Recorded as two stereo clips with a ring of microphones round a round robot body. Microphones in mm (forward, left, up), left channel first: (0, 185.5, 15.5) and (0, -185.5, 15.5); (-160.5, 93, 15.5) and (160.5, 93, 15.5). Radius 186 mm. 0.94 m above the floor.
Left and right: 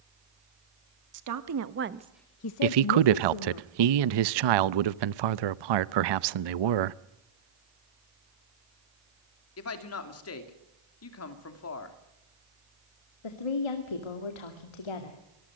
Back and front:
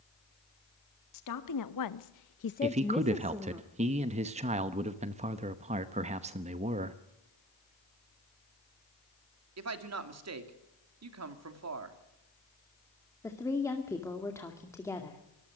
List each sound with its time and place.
1.1 s a woman speaking: 135° right, 1.9 m; by 3.6 s 80° left, 2.0 m
2.6 s a man speaking: 70° right, 0.8 m
9.6 s a man speaking: 40° left, 2.5 m
13.2 s a woman speaking: 100° left, 2 m